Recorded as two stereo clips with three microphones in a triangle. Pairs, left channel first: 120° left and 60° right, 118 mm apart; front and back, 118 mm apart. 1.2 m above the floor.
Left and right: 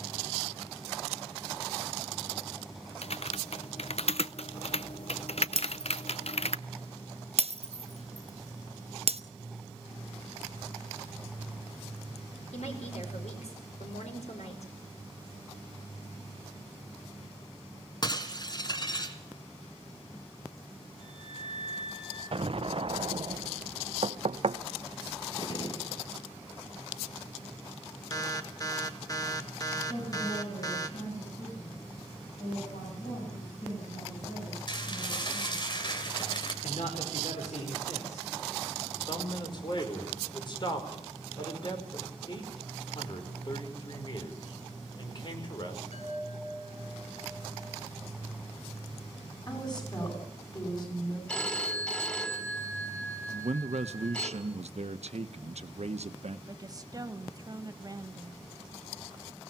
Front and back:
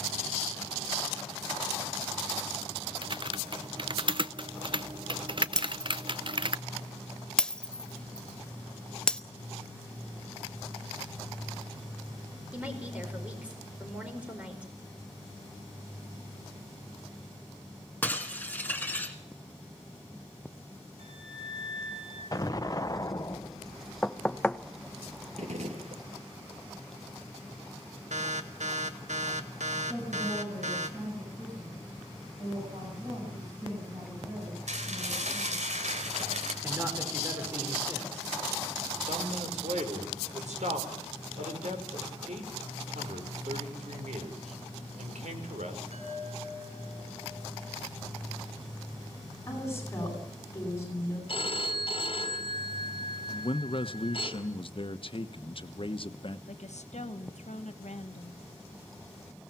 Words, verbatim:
He might be there for weeks, from morning till night. And not that you've ever seen him since. Some minutes later, it stopped at a depth of eight hundred thirty-three meters and came to rest. Alice felt it was nothing. When the resolution was there taken to raise a bank, like a stone thrown at random,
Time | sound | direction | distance
3.0 | typing on a keyboard | 140° left | 0.6 m
5.6 | breaking glass | 85° right | 0.8 m
12.5 | a woman speaking | 100° left | 4.5 m
18.0 | breaking glass | 75° left | 2 m
21.0 | a flute | 165° left | 3 m
22.3 | an explosion | 50° right | 0.9 m
24.0 | knocking | 80° right | 0.5 m
25.4 | a gunshot | 165° left | 2 m
28.1 | an alarm | straight behind | 1.7 m
29.9 | a woman speaking | 115° left | 9 m
34.7 | dishes clattering | 170° left | 3 m
36.6 | a man speaking | 110° left | 4.5 m
39.0 | a man speaking | 170° left | 5 m
45.9 | a chime | 150° left | 9.5 m
49.5 | a woman speaking | 65° left | 8.5 m
51.3 | a phone ringing | 40° left | 4 m
53.3 | a man speaking | 40° right | 1.1 m
56.5 | a woman speaking | 5° right | 1.7 m